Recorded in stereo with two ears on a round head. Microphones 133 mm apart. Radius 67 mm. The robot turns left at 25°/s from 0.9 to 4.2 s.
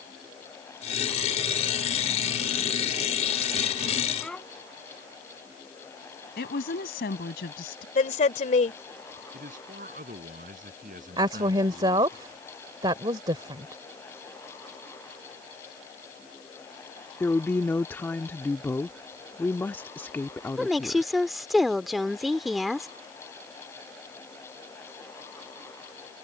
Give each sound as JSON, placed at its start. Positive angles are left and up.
{"t": 4.2, "sound": "a child speaking", "side_deg": 5}
{"t": 6.4, "sound": "a woman speaking", "side_deg": 75}
{"t": 8.0, "sound": "a woman speaking", "side_deg": 50}
{"t": 9.3, "sound": "a man speaking", "side_deg": -55}
{"t": 11.2, "sound": "a woman speaking", "side_deg": -30}
{"t": 17.2, "sound": "a woman speaking", "side_deg": 15}
{"t": 20.6, "sound": "a woman speaking", "side_deg": 0}